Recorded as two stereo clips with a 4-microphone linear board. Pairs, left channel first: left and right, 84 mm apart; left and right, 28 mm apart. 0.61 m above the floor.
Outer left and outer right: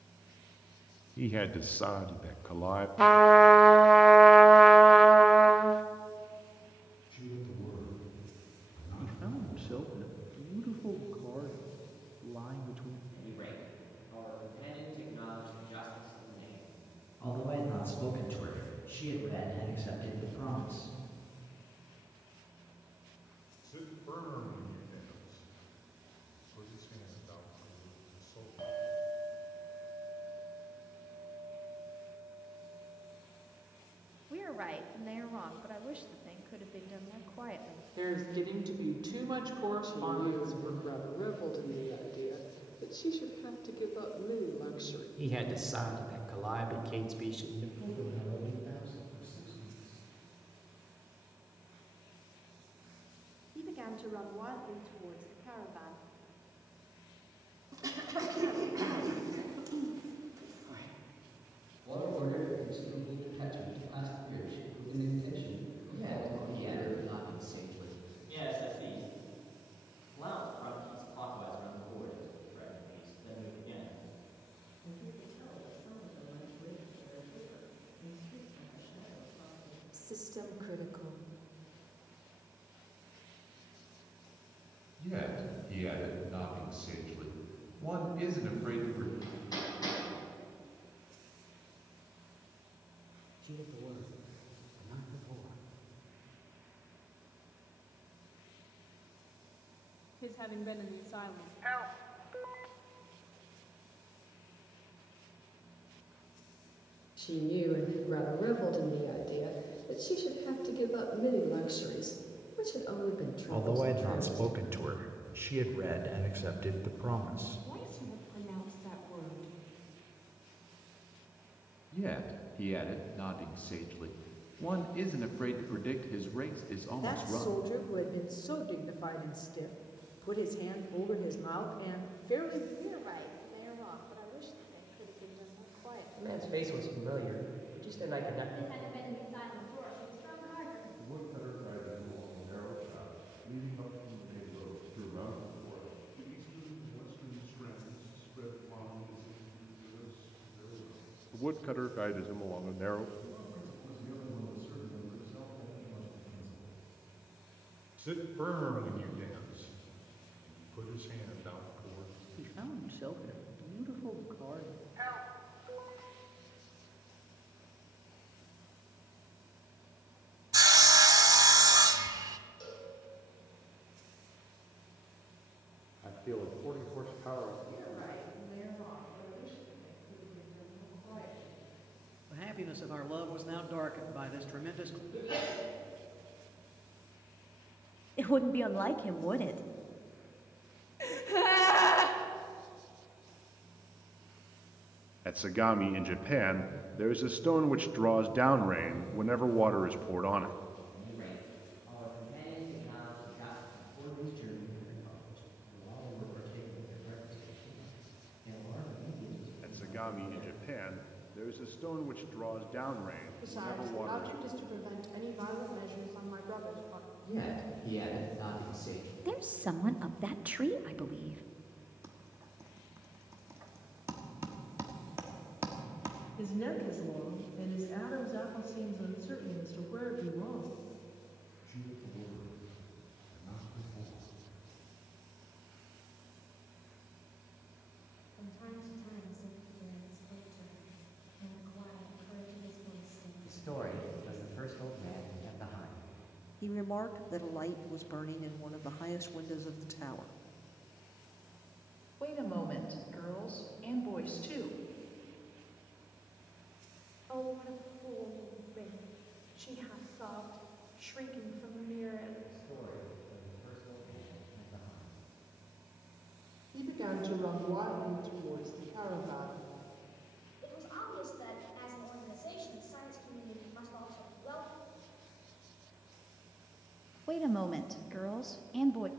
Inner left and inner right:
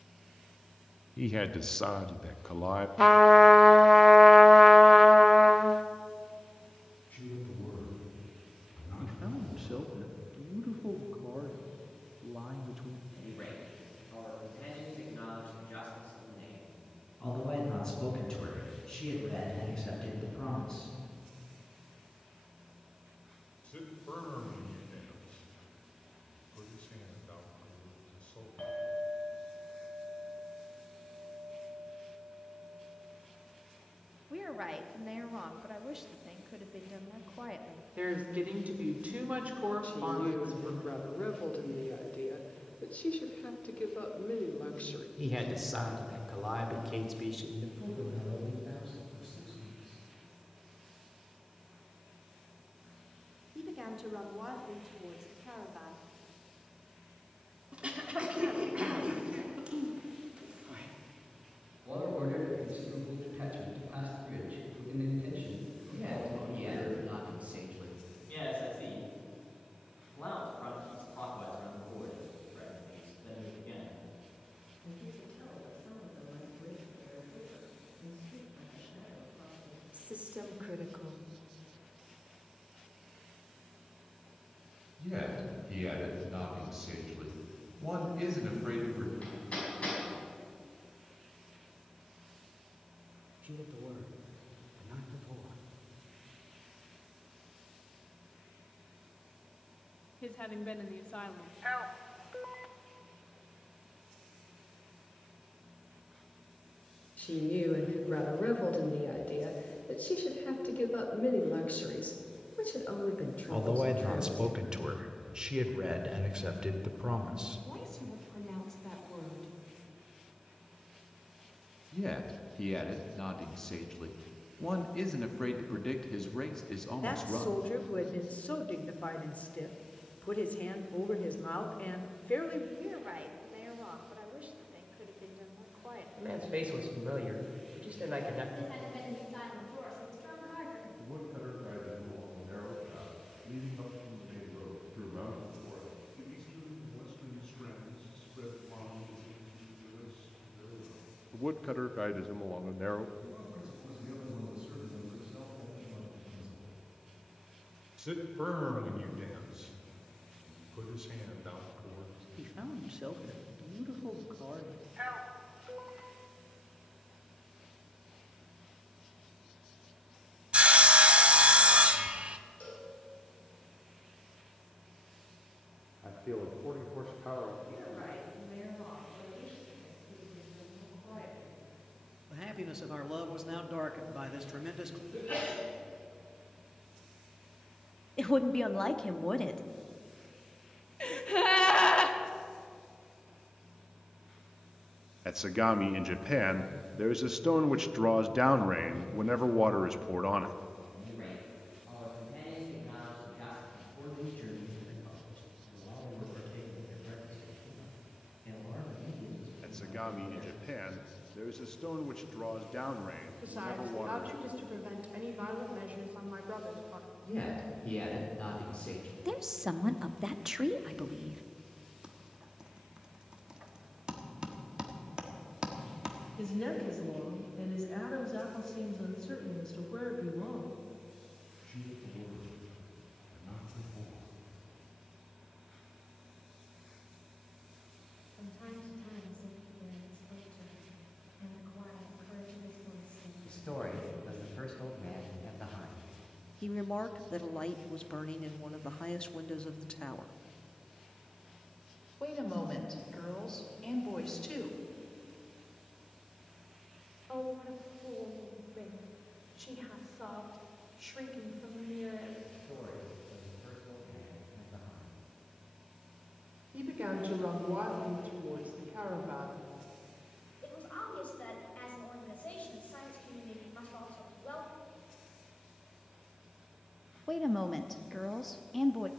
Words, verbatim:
He had decided that Calliope he found himself in a beautiful garden lying between Great. Our companions acknowledge the justice of the name. Although I had not spoken to her, she had read and accepted the promise. Sit firm, Eudaimon. Put his hands out for your soul. We are right and they are wrong, but I wish the thing could have been done more quietly. There's getting to be too much correspondence. He was rather reveled in the idea that she should have to give up many luxuries. He had decided that Calliope Catesby should live with Melody Basil for six weeks. He began to run wildly towards the caravan. All ordered a suitable detachment to pass the bridge with an intention of following on the order not in safely. Yes, I see. Flout runs clockwise around the board. Right, please. Then move again. If you could tell that some of them went with the air paper and stood like a shadow across the system critical. Yet, he added, nodding sagely, one isn't afraid to re- Repeat the word, but not before. His having been in the asylum. Help! She knew and rather reveled in the idea that she should have to give up many luxuries, which had only been troublesome. Although I had not spoken to her, she had read and accepted the promise. Twice you have pronounced that word. Yet, he added, nodding sagely, one isn't afraid to predict his race is almost run. That soldier, who had been so dignified and stiff, put his hand over his mouth and fairly... You're right, and they are wrong, but I wish the thing could have been done more quiet. The man's face was familiar, but you said I could not... If hadn't been in the asylum before, so it's from Carter. The woodcutter guided you along a narrow path leading up from the main road through mountain forest. The eastern and western strands spread wide as if to traverse very well. The woodcutter guided him along a narrow... One principle is the other one was certain of herself and much dismissal. Sit firm when you dance. And he put his hand out towards... He found himself in a beautiful garden. Help! I feel a forty horsepower. You're right, and they're wrong, but I wish the thing could have been done more quietly. The happiness of our love was now darkened by this tremendous... It wouldn't be unlike him, would it? At Sagami in Japan, there is a stone which draws down rain whenever water is poured on it. Rain. Our companions acknowledge the justice. The orderly journey had been accomplished, and while they were partaking of their breakfast at camp, an alarm immediately... At Sagami in Japan, there is a stone which draws down rain Besides, whenever water is... Besides, the object is to prevent any violent measures on my brother's part. Yet, he added, nodding sagely. There's someone up that tree, I believe. His neck is long, and his Adam's apple seems uncertain as to where it belongs. Repeat the word, but not before. From time to time, Saint-Hubert spoke to her, and the quiet, courageous voice said... The story of the first old man and the hind. He remarked that a light was burning in one of the highest windows of the tower. Wait a moment, girls, and boys too. Oh, what a fool you've been. She half sobbed, shrieking from the mirror. Story of the first old man and the hind. He began to run wildly towards the caravan. It was obvious that, as an organization, the science community must also be welcome. Wait a moment, girls and boys.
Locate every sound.
1.2 s a man speaking: 20° left (ahead or behind), 0.5 m
3.0 s a trumpet: 5° left (ahead or behind), 0.6 m
7.1 s a man speaking: 80° left, 5 m
9.0 s a man speaking: 10° right (ahead or behind), 1.1 m
13.1 s a man speaking: 65° left (ahead or behind), 7.5 m
17.2 s a man speaking: 25° left (ahead or behind), 5.5 m
23.6 s a man speaking: 50° left (ahead or behind), 2.5 m
28.6 s a clink: 55° left (ahead or behind), 4.5 m
34.3 s a woman speaking: 15° right (ahead or behind), 1.0 m
38.0 s a woman speaking: 60° right (ahead or behind), 2 m
39.8 s a woman speaking: 60° left (ahead or behind), 1.5 m
45.2 s a man speaking: 5° right (ahead or behind), 2 m
47.8 s a man speaking: 15° left (ahead or behind), 3.5 m
53.5 s a woman speaking: 15° right (ahead or behind), 1.4 m
57.7 s throat clearing: 45° right (ahead or behind), 1.7 m
61.9 s a man speaking: 65° right (ahead or behind), 5 m
65.9 s a man speaking: 50° right (ahead or behind), 4 m
68.3 s a man speaking: 65° left (ahead or behind), 7 m
74.8 s a woman speaking: 40° left (ahead or behind), 5 m
79.9 s a woman speaking: 55° right (ahead or behind), 1.7 m
85.0 s a man speaking: 10° right (ahead or behind), 4 m
89.2 s hammering: 50° left (ahead or behind), 5 m
93.4 s a man speaking: 65° right (ahead or behind), 2 m
100.2 s a woman speaking: 45° left (ahead or behind), 1.0 m
101.6 s a man speaking: 10° right (ahead or behind), 0.6 m
107.2 s a woman speaking: 65° left (ahead or behind), 1.8 m
113.5 s a man speaking: 30° right (ahead or behind), 1.5 m
117.6 s a woman speaking: 15° left (ahead or behind), 2.5 m
121.9 s a man speaking: 20° left (ahead or behind), 1.0 m
127.0 s a woman speaking: 60° left (ahead or behind), 1.3 m
132.8 s a woman speaking: 55° right (ahead or behind), 1.7 m
136.2 s a man speaking: 50° right (ahead or behind), 2.5 m
138.5 s a woman speaking: 20° left (ahead or behind), 5.5 m
141.0 s a man speaking: 50° right (ahead or behind), 3.5 m
146.1 s a man speaking: 25° left (ahead or behind), 5.5 m
151.3 s a man speaking: 15° left (ahead or behind), 0.6 m
153.2 s a man speaking: 25° right (ahead or behind), 5 m
158.0 s a man speaking: 20° right (ahead or behind), 1.9 m
162.4 s a man speaking: 25° right (ahead or behind), 1.2 m
165.0 s a man speaking: 45° right (ahead or behind), 1.7 m
170.5 s sawing: 50° right (ahead or behind), 0.7 m
172.6 s a cowbell: 65° left (ahead or behind), 4 m
176.0 s a man speaking: 15° left (ahead or behind), 1.3 m
177.6 s a woman speaking: 60° left (ahead or behind), 7 m
182.3 s a man speaking: 15° right (ahead or behind), 1.1 m
185.1 s a sneeze: 60° left (ahead or behind), 8 m
188.2 s a woman speaking: 25° left (ahead or behind), 0.9 m
191.0 s a gasp: 35° left (ahead or behind), 0.9 m
195.2 s a man speaking: 15° right (ahead or behind), 0.6 m
200.9 s a man speaking: 30° left (ahead or behind), 5 m
203.7 s a man speaking: 70° left (ahead or behind), 5 m
209.6 s a man speaking: 20° left (ahead or behind), 0.9 m
213.4 s a woman speaking: 65° right (ahead or behind), 2.5 m
217.2 s a man speaking: 50° left (ahead or behind), 2 m
219.2 s a woman speaking: 15° right (ahead or behind), 0.7 m
222.0 s typing on a keyboard: 30° right (ahead or behind), 1.4 m
226.4 s a woman speaking: 25° left (ahead or behind), 3 m
231.7 s a man speaking: 35° left (ahead or behind), 3.5 m
238.4 s a woman speaking: 45° left (ahead or behind), 2.5 m
243.4 s a man speaking: 40° left (ahead or behind), 3 m
246.6 s a woman speaking: 35° left (ahead or behind), 0.8 m
252.2 s a woman speaking: 15° left (ahead or behind), 2.5 m
257.3 s a woman speaking: 5° right (ahead or behind), 2.5 m
262.4 s a man speaking: 80° left, 3 m
266.7 s a woman speaking: 65° right (ahead or behind), 2.5 m
270.6 s a woman speaking: 60° left (ahead or behind), 3 m
277.3 s a woman speaking: centre (ahead or behind), 0.6 m